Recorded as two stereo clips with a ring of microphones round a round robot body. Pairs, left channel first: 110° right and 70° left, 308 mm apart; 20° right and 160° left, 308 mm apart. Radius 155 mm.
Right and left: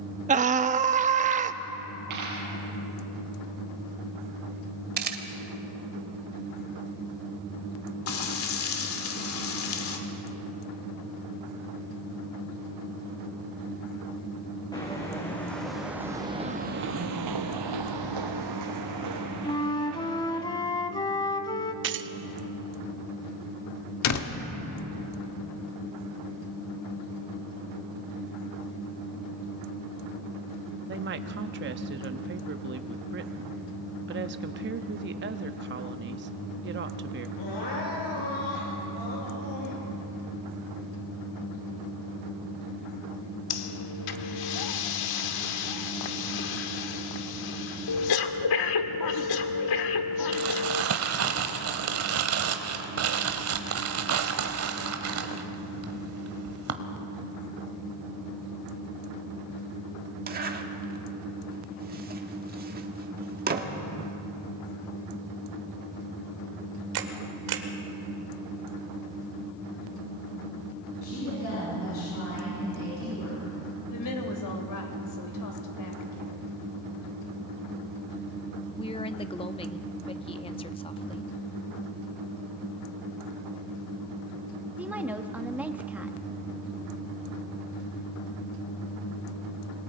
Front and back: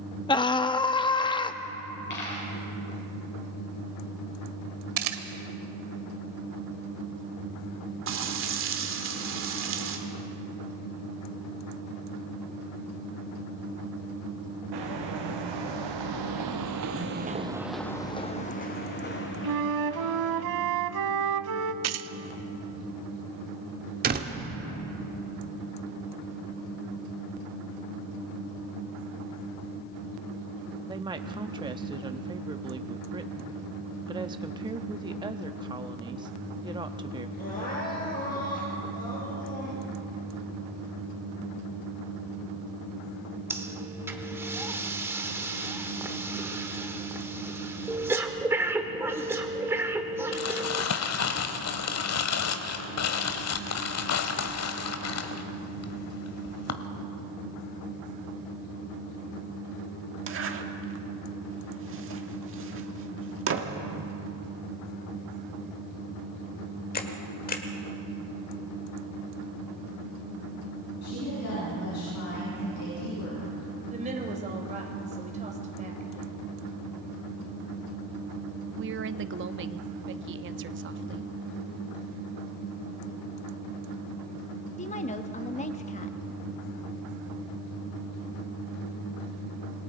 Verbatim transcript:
They might contrast it unfavorably with Britain, but as compared with the other colonies, it ought to bear company. The gloaming, Becky answered softly. See my notes on the next cat.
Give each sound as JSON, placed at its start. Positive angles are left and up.
{"t": 0.3, "sound": "a scream", "azimuth_deg": 35, "distance_m": 0.7}
{"t": 2.1, "sound": "a dropped coin", "azimuth_deg": 35, "distance_m": 6.5}
{"t": 5.0, "sound": "a camera shutter", "azimuth_deg": 130, "distance_m": 1.5}
{"t": 8.1, "sound": "frying", "azimuth_deg": -155, "distance_m": 2.0}
{"t": 14.7, "sound": "footsteps", "azimuth_deg": 170, "distance_m": 3.5}
{"t": 19.4, "sound": "a flute", "azimuth_deg": 175, "distance_m": 0.8}
{"t": 21.8, "sound": "keys jangling", "azimuth_deg": 120, "distance_m": 0.6}
{"t": 24.0, "sound": "a door slam", "azimuth_deg": -145, "distance_m": 1.5}
{"t": 30.9, "sound": "a woman speaking", "azimuth_deg": 90, "distance_m": 0.7}
{"t": 37.4, "sound": "crying", "azimuth_deg": -85, "distance_m": 5.5}
{"t": 43.5, "sound": "breathing", "azimuth_deg": -120, "distance_m": 1.3}
{"t": 50.3, "sound": "crumpling", "azimuth_deg": 20, "distance_m": 1.2}
{"t": 60.3, "sound": "a zipper", "azimuth_deg": 120, "distance_m": 1.5}
{"t": 66.9, "sound": "a camera shutter", "azimuth_deg": 40, "distance_m": 1.6}
{"t": 71.0, "sound": "a woman speaking", "azimuth_deg": -65, "distance_m": 7.5}
{"t": 73.9, "sound": "a woman speaking", "azimuth_deg": -135, "distance_m": 3.5}
{"t": 78.8, "sound": "a woman speaking", "azimuth_deg": -175, "distance_m": 0.7}
{"t": 84.8, "sound": "a woman speaking", "azimuth_deg": -10, "distance_m": 1.0}